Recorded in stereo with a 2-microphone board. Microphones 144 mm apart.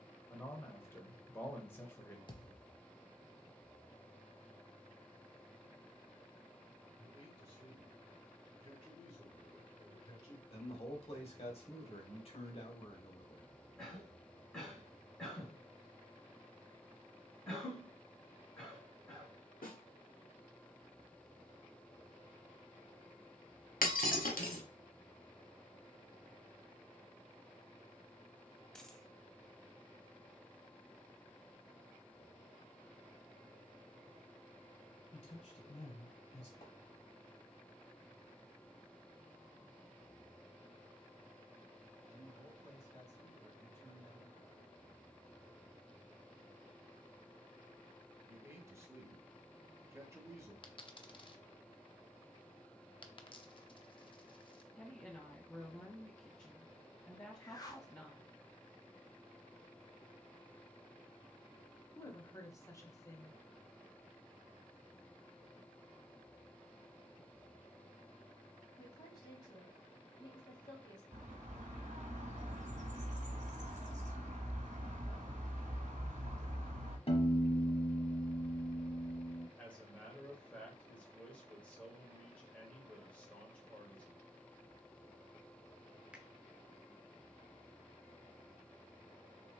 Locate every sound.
0.3 s a man speaking: 15° left (ahead or behind), 1.1 m
2.3 s a thud: 30° left (ahead or behind), 0.6 m
7.0 s a man speaking: 35° left (ahead or behind), 2.5 m
10.5 s a man speaking: 45° left (ahead or behind), 1.2 m
13.8 s a cough: 5° left (ahead or behind), 2 m
19.6 s a snare drum: 80° left, 1.3 m
23.8 s breaking glass: 80° left, 0.8 m
28.8 s a dropped coin: 5° left (ahead or behind), 0.6 m
35.1 s a man speaking: 50° left (ahead or behind), 1.9 m
36.6 s a splash: 45° left (ahead or behind), 2 m
42.1 s a man speaking: 20° left (ahead or behind), 2.5 m
48.3 s a man speaking: 20° right (ahead or behind), 0.8 m
50.6 s a dropped coin: 35° left (ahead or behind), 0.5 m
54.8 s a woman speaking: 25° left (ahead or behind), 1.5 m
57.4 s a whoosh: 25° left (ahead or behind), 0.6 m
62.0 s a woman speaking: 20° left (ahead or behind), 0.9 m
68.8 s a woman speaking: 25° left (ahead or behind), 1.9 m
71.1 s a bird: 55° right (ahead or behind), 1.1 m
77.1 s a piano: 45° left (ahead or behind), 0.7 m
79.6 s a man speaking: 10° left (ahead or behind), 1.7 m
86.1 s a finger snap: 10° right (ahead or behind), 0.7 m